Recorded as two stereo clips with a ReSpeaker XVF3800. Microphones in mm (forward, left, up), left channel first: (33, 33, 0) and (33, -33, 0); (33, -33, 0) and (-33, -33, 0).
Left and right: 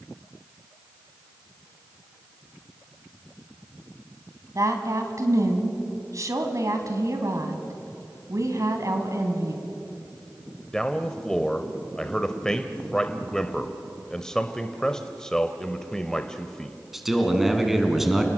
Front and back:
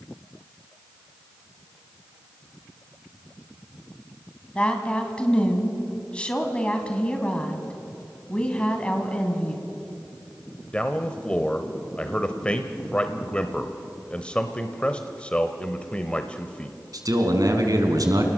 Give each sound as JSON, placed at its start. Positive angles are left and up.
{"t": 4.5, "sound": "a woman speaking", "azimuth_deg": -70, "distance_m": 2.5}
{"t": 10.7, "sound": "a man speaking", "azimuth_deg": 25, "distance_m": 0.9}
{"t": 16.9, "sound": "a man speaking", "azimuth_deg": -175, "distance_m": 2.5}